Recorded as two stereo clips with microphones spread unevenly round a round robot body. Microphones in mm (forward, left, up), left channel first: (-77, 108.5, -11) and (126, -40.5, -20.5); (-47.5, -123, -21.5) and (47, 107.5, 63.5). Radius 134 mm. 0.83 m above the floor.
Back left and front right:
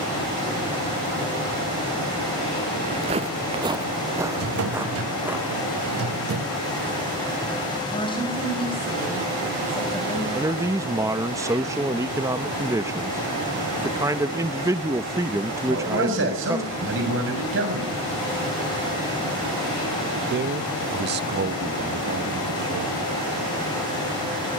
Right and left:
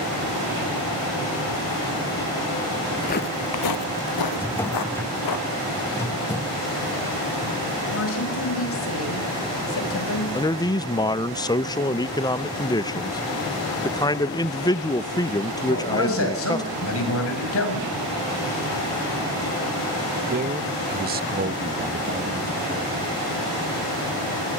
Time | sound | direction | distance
2.9 | footsteps | 15° left | 0.9 m
4.4 | a drawer | 20° right | 0.9 m
7.9 | a woman speaking | 145° right | 5.5 m
10.3 | a man speaking | 105° right | 0.6 m
15.7 | a man speaking | 85° right | 6.5 m
20.3 | a man speaking | 5° left | 0.7 m